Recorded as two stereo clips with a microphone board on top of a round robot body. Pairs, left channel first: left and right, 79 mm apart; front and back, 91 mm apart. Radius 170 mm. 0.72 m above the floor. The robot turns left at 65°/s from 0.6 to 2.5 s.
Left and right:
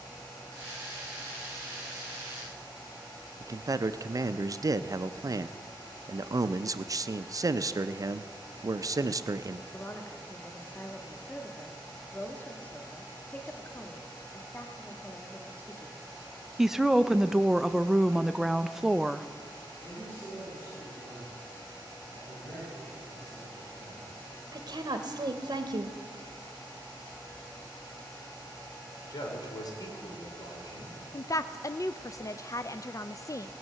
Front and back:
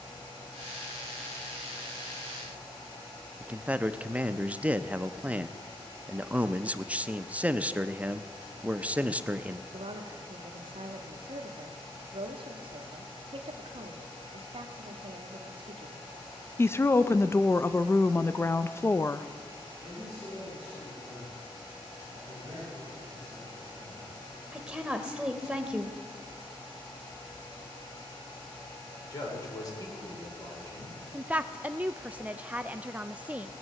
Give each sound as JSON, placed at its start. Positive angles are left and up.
{"t": 3.4, "sound": "a man speaking", "azimuth_deg": -110, "distance_m": 0.6}
{"t": 9.7, "sound": "a woman speaking", "azimuth_deg": 160, "distance_m": 1.5}
{"t": 16.6, "sound": "a woman speaking", "azimuth_deg": -10, "distance_m": 0.6}
{"t": 19.8, "sound": "a man speaking", "azimuth_deg": 25, "distance_m": 6.5}
{"t": 24.5, "sound": "a woman speaking", "azimuth_deg": -95, "distance_m": 1.0}
{"t": 29.0, "sound": "a man speaking", "azimuth_deg": 50, "distance_m": 2.5}
{"t": 31.1, "sound": "a woman speaking", "azimuth_deg": 110, "distance_m": 0.5}